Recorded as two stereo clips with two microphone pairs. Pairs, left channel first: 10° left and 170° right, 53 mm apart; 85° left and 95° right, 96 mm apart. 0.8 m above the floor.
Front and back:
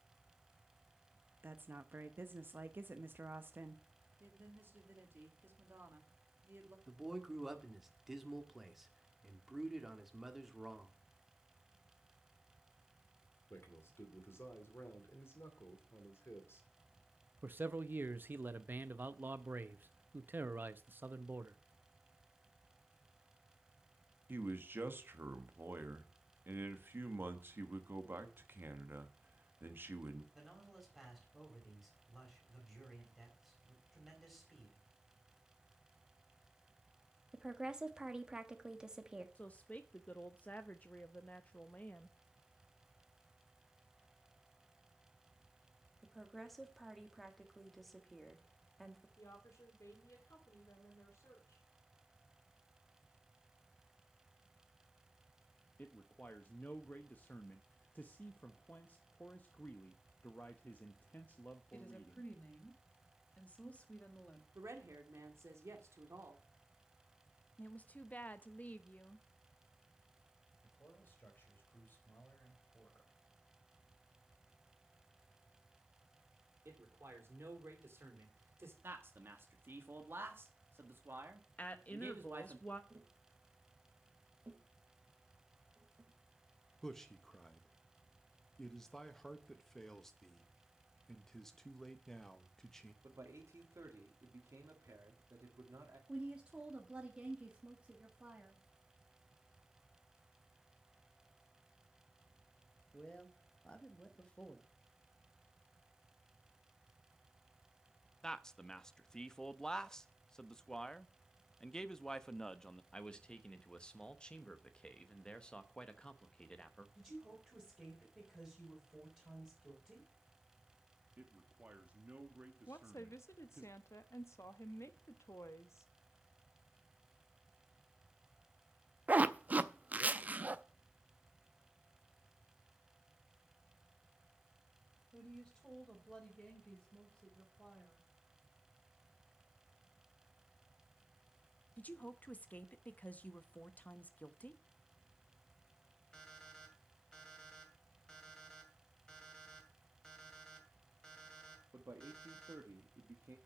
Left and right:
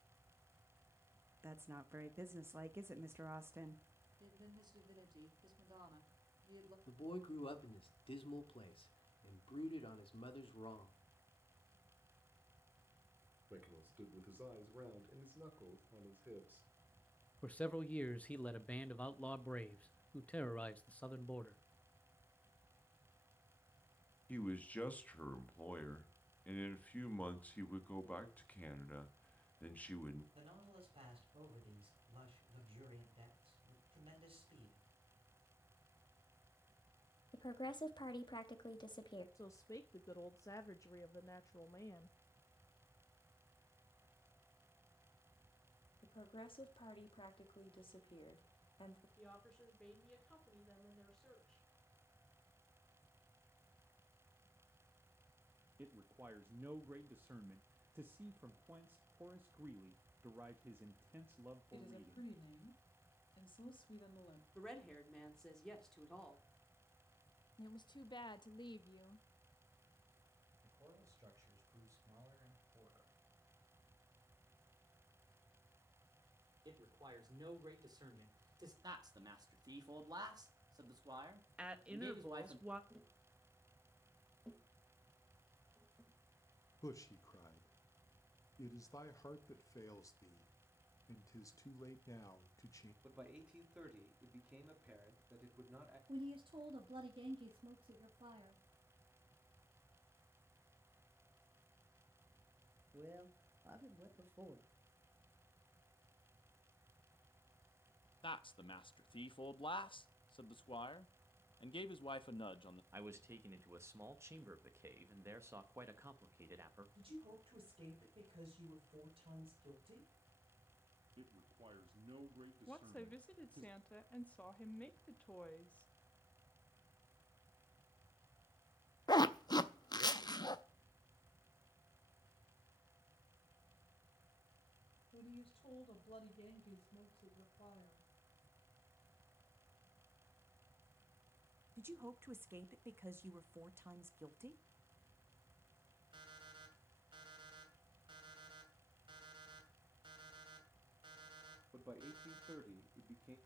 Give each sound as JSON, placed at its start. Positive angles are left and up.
{"t": 1.4, "sound": "a woman speaking", "azimuth_deg": -150, "distance_m": 0.7}
{"t": 4.2, "sound": "a woman speaking", "azimuth_deg": -130, "distance_m": 1.9}
{"t": 6.9, "sound": "a man speaking", "azimuth_deg": 105, "distance_m": 1.5}
{"t": 13.5, "sound": "a man speaking", "azimuth_deg": -25, "distance_m": 2.5}
{"t": 17.4, "sound": "a man speaking", "azimuth_deg": 155, "distance_m": 0.5}
{"t": 24.3, "sound": "a man speaking", "azimuth_deg": 155, "distance_m": 1.2}
{"t": 30.3, "sound": "a man speaking", "azimuth_deg": -80, "distance_m": 4.0}
{"t": 37.3, "sound": "a woman speaking", "azimuth_deg": 115, "distance_m": 1.3}
{"t": 39.4, "sound": "a woman speaking", "azimuth_deg": 50, "distance_m": 0.6}
{"t": 46.0, "sound": "a woman speaking", "azimuth_deg": 95, "distance_m": 1.6}
{"t": 49.2, "sound": "a woman speaking", "azimuth_deg": 0, "distance_m": 2.5}
{"t": 55.8, "sound": "a man speaking", "azimuth_deg": -35, "distance_m": 0.8}
{"t": 61.7, "sound": "a woman speaking", "azimuth_deg": 65, "distance_m": 1.7}
{"t": 64.5, "sound": "a woman speaking", "azimuth_deg": 170, "distance_m": 1.8}
{"t": 67.6, "sound": "a woman speaking", "azimuth_deg": 60, "distance_m": 0.6}
{"t": 70.6, "sound": "a man speaking", "azimuth_deg": -40, "distance_m": 3.0}
{"t": 76.7, "sound": "a man speaking", "azimuth_deg": -140, "distance_m": 2.5}
{"t": 78.8, "sound": "a man speaking", "azimuth_deg": -135, "distance_m": 1.4}
{"t": 81.6, "sound": "a woman speaking", "azimuth_deg": -25, "distance_m": 1.0}
{"t": 82.9, "sound": "tapping", "azimuth_deg": 170, "distance_m": 1.3}
{"t": 86.8, "sound": "a man speaking", "azimuth_deg": 80, "distance_m": 0.9}
{"t": 93.0, "sound": "a man speaking", "azimuth_deg": -175, "distance_m": 2.0}
{"t": 96.1, "sound": "a woman speaking", "azimuth_deg": -100, "distance_m": 1.4}
{"t": 102.9, "sound": "a man speaking", "azimuth_deg": -45, "distance_m": 1.3}
{"t": 108.2, "sound": "a man speaking", "azimuth_deg": 85, "distance_m": 0.7}
{"t": 112.9, "sound": "a man speaking", "azimuth_deg": -50, "distance_m": 0.9}
{"t": 117.0, "sound": "a woman speaking", "azimuth_deg": -70, "distance_m": 4.0}
{"t": 121.2, "sound": "a man speaking", "azimuth_deg": -110, "distance_m": 1.0}
{"t": 122.7, "sound": "a woman speaking", "azimuth_deg": 10, "distance_m": 0.9}
{"t": 129.1, "sound": "a zipper", "azimuth_deg": 130, "distance_m": 0.5}
{"t": 135.1, "sound": "a woman speaking", "azimuth_deg": 90, "distance_m": 2.5}
{"t": 141.8, "sound": "a woman speaking", "azimuth_deg": -40, "distance_m": 0.7}
{"t": 146.1, "sound": "an alarm clock", "azimuth_deg": -65, "distance_m": 2.5}
{"t": 151.7, "sound": "a man speaking", "azimuth_deg": -165, "distance_m": 1.1}